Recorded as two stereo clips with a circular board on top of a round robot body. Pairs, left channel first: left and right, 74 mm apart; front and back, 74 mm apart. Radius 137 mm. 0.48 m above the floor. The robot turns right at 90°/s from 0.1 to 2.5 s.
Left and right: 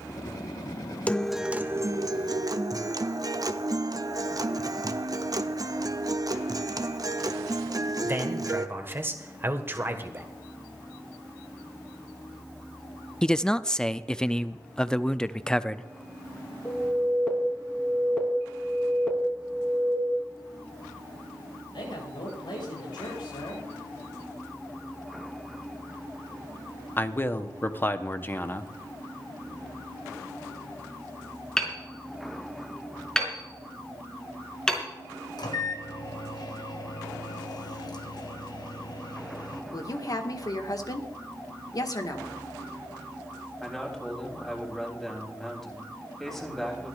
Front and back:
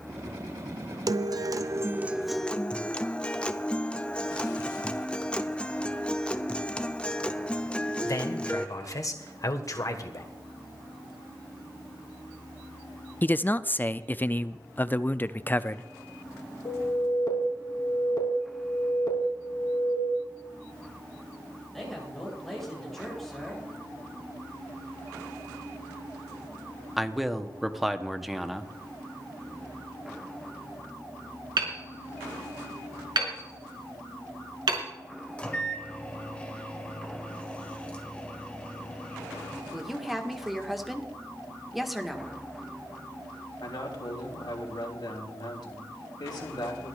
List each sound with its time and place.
1.1 s a guitar: 160° left, 1.0 m; by 8.7 s 70° right, 1.0 m
8.0 s a man speaking: 35° right, 2.0 m
13.2 s a man speaking: 20° left, 0.7 m
16.6 s an alarm: 25° left, 4 m
21.7 s a man speaking: 85° left, 9 m
27.0 s a man speaking: 95° left, 1.2 m
31.6 s hammering: 170° left, 4 m
35.4 s a microwave: 75° left, 1.7 m
39.7 s a woman speaking: 90° left, 1.9 m
43.6 s a man speaking: 5° left, 3.5 m